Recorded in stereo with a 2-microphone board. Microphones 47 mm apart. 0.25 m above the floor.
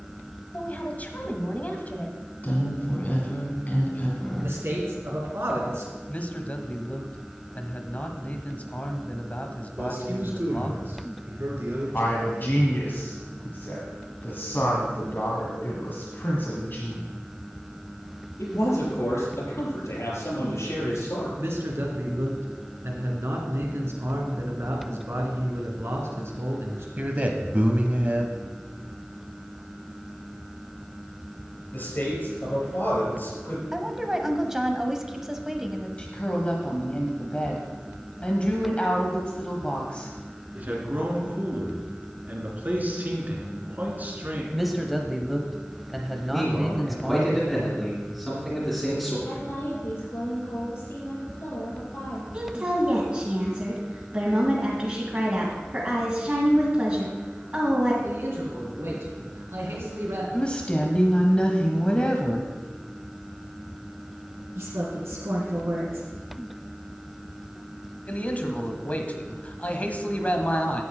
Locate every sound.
0.5 s a woman speaking: 35° left (ahead or behind), 1.5 m
2.4 s a woman speaking: 35° left (ahead or behind), 2.5 m
4.4 s a man speaking: 60° right (ahead or behind), 3.5 m
6.1 s a man speaking: 35° left (ahead or behind), 1.1 m
9.8 s a man speaking: 55° right (ahead or behind), 4 m
11.9 s a man speaking: 50° left (ahead or behind), 1.6 m
18.4 s a man speaking: 80° left, 5 m
21.4 s a man speaking: 60° right (ahead or behind), 2.5 m
27.0 s a man speaking: 35° right (ahead or behind), 1.1 m
31.7 s a man speaking: 45° left (ahead or behind), 4.5 m
33.7 s a woman speaking: 10° right (ahead or behind), 1.1 m
36.0 s a woman speaking: 25° left (ahead or behind), 1.2 m
40.5 s a man speaking: 35° right (ahead or behind), 2.5 m
44.5 s a man speaking: centre (ahead or behind), 0.9 m
46.3 s a man speaking: 5° left (ahead or behind), 2.5 m
49.3 s a woman speaking: 65° left (ahead or behind), 5.5 m
52.3 s a woman speaking: 30° right (ahead or behind), 2 m
58.0 s a man speaking: 65° right (ahead or behind), 3.5 m
60.3 s a woman speaking: 25° left (ahead or behind), 1.0 m
64.5 s a woman speaking: 60° right (ahead or behind), 2.5 m
68.1 s a man speaking: 35° left (ahead or behind), 1.2 m